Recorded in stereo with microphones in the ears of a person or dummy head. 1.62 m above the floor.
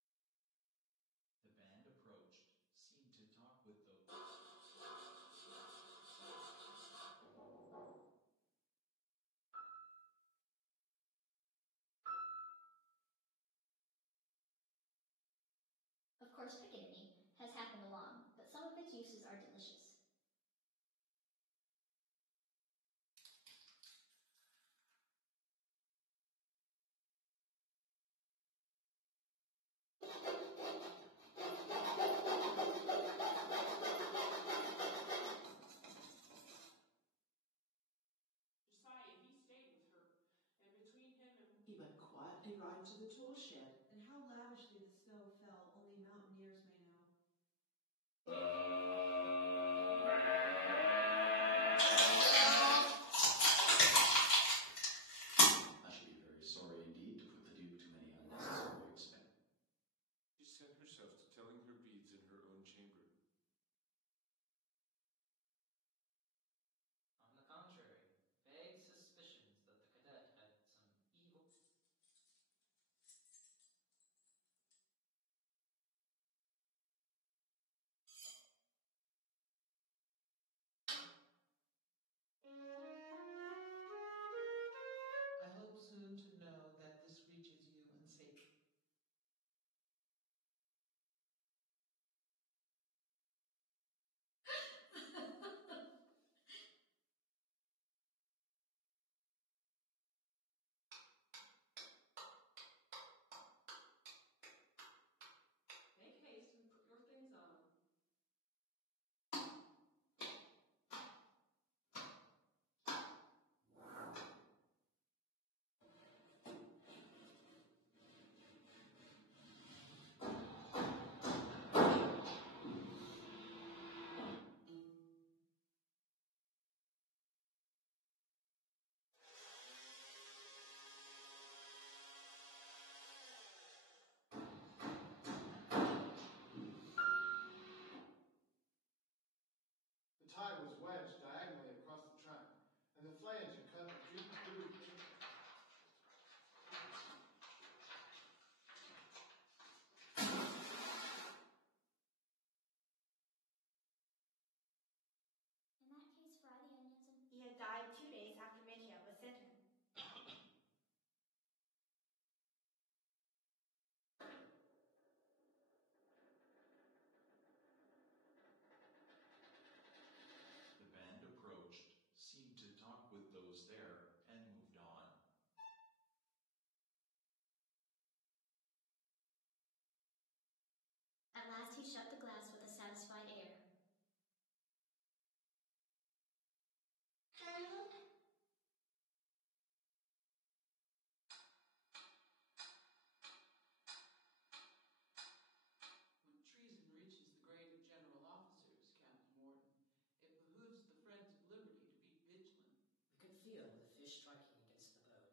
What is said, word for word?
The band approached, seemed to talk with the... Of course, pickaninny has happened along, but some of its uses are delicious. He went quietly right to the tool shed. And how lavishly the snow fell, only mountaineers may know. I should be very sorry indeed to put the Duke to many unnecessary expense. She set herself to telling her beads in her own chamber. On the contrary, vague suspicions that the cadet had some evil... I hope soon to know that this reaches you unsafely. Make haste and put your things on. The tie was wedged diagonally across the trunk, and the flames had cut a deep groove. In that case, fry the onions and... He had died two days after Mitya was sent him. Seemed to talk with those there and moved on. At last he shut the glass with a satisfied air. When treason reaches the grade of general officers, Captain Morton, it behooves the friends of liberty to be vigilant. We could feel the fish striking against the bone.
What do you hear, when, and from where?
1.4 s a man speaking: 60° right (ahead or behind), 1.7 m
4.1 s dishes clattering: 50° left (ahead or behind), 1.0 m
7.2 s knocking: 35° left (ahead or behind), 0.9 m
9.5 s a piano: 60° right (ahead or behind), 1.3 m
12.1 s a piano: 45° right (ahead or behind), 1.7 m
16.2 s a woman speaking: 20° left (ahead or behind), 0.6 m
23.2 s crushing: 65° right (ahead or behind), 1.5 m
30.0 s sawing: 35° left (ahead or behind), 1.0 m
35.4 s writing: 65° right (ahead or behind), 1.0 m
38.7 s a woman speaking: 45° left (ahead or behind), 1.1 m
41.7 s a woman speaking: 60° left (ahead or behind), 1.6 m
43.9 s a woman speaking: 50° left (ahead or behind), 1.8 m
48.3 s a scream: 50° left (ahead or behind), 0.7 m
51.8 s crushing: 65° left (ahead or behind), 1.3 m
55.8 s a man speaking: 55° right (ahead or behind), 0.9 m
58.2 s a whoosh: 40° left (ahead or behind), 1.6 m
60.4 s a man speaking: 70° right (ahead or behind), 0.5 m
67.2 s a man speaking: 30° right (ahead or behind), 0.8 m
71.5 s keys jangling: 55° left (ahead or behind), 0.8 m
78.1 s cutlery clinking: 55° right (ahead or behind), 1.7 m
80.9 s a snare drum: 50° right (ahead or behind), 1.8 m
82.4 s a flute: 75° right (ahead or behind), 0.8 m
85.4 s a woman speaking: 65° right (ahead or behind), 1.2 m
88.4 s a finger snap: 55° left (ahead or behind), 1.7 m
94.5 s a giggle: 60° left (ahead or behind), 0.9 m
100.9 s a clap: 45° right (ahead or behind), 0.7 m
106.0 s a woman speaking: 60° left (ahead or behind), 1.7 m
109.3 s a clap: 65° left (ahead or behind), 1.2 m
113.6 s a whoosh: 55° right (ahead or behind), 1.8 m
115.8 s cutlery clinking: 65° left (ahead or behind), 1.6 m
120.2 s hammering: 30° left (ahead or behind), 0.8 m
124.7 s a piano: 70° right (ahead or behind), 1.2 m
129.1 s a blender: 20° left (ahead or behind), 1.1 m
134.3 s hammering: 55° right (ahead or behind), 1.9 m
137.0 s a piano: 50° left (ahead or behind), 1.8 m
140.2 s a man speaking: 25° left (ahead or behind), 1.0 m
143.9 s a rattle: 50° left (ahead or behind), 1.1 m
150.2 s a splash: 45° left (ahead or behind), 1.9 m
155.8 s a woman speaking: 85° left, 0.7 m
157.3 s a woman speaking: 15° left (ahead or behind), 1.0 m
159.9 s a cough: centre (ahead or behind), 0.6 m
164.2 s a dropped coin: 35° left (ahead or behind), 1.4 m
170.8 s a man speaking: 35° right (ahead or behind), 0.6 m
175.6 s a violin: 45° left (ahead or behind), 0.8 m
181.3 s a woman speaking: 75° left (ahead or behind), 0.6 m
187.3 s a child speaking: 45° right (ahead or behind), 0.9 m
191.3 s ticking: 55° right (ahead or behind), 0.5 m
196.2 s a woman speaking: 70° right (ahead or behind), 0.9 m
203.1 s a man speaking: 75° left (ahead or behind), 0.6 m